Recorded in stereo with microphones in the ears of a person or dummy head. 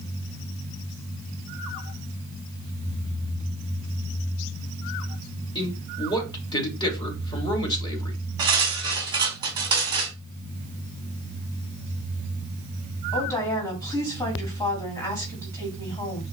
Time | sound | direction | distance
5.5 | a man speaking | 25° left (ahead or behind) | 1.9 m
8.4 | cutlery clinking | 30° right (ahead or behind) | 1.9 m
13.1 | a woman speaking | 15° left (ahead or behind) | 3 m